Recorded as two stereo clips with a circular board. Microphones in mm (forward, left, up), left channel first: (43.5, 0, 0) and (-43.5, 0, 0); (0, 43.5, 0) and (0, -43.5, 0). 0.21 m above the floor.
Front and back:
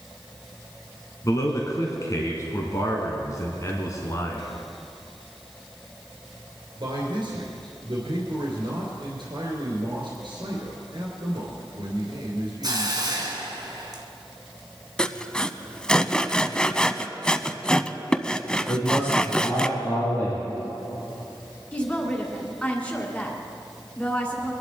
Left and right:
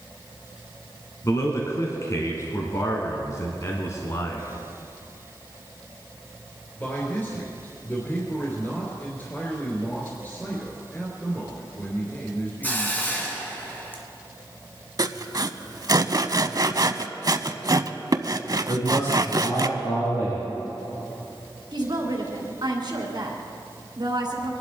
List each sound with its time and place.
1.2 s a man speaking: 40° left, 2 m
6.8 s a man speaking: 155° left, 3 m
12.6 s a hiss: 155° left, 2 m
15.0 s sawing: 75° right, 0.6 m
18.7 s a man speaking: 60° left, 4.5 m
21.7 s a woman speaking: 75° right, 2.5 m